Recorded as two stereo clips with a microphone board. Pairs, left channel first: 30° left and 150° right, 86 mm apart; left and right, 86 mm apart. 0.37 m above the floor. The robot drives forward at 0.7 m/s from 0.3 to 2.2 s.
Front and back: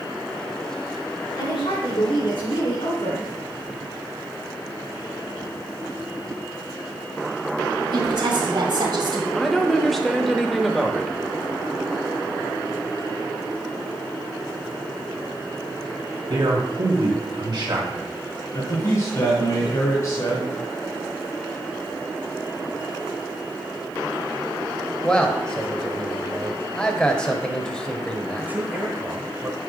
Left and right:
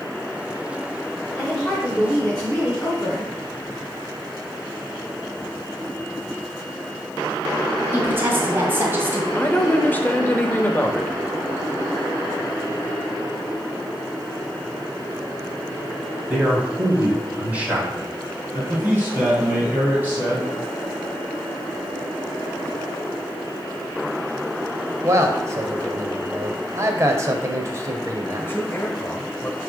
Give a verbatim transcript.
And it's hard to believe it's really over. He protested that such a stupid... I don't understand anything about it. They are wholly unshackled. At the feast that night, Eric said, "Well," said the I've got something interesting for you, Matthew. Eric, well,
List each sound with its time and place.
1.4 s a woman speaking: 10° left, 3.5 m; by 3.3 s 15° left, 3 m
7.9 s a woman speaking: 155° right, 2 m
9.3 s a woman speaking: 115° left, 0.8 m
16.3 s a man speaking: 160° right, 3 m
18.5 s a man speaking: 25° right, 3 m
25.0 s a man speaking: 50° right, 1.2 m
28.4 s a man speaking: 145° left, 1.4 m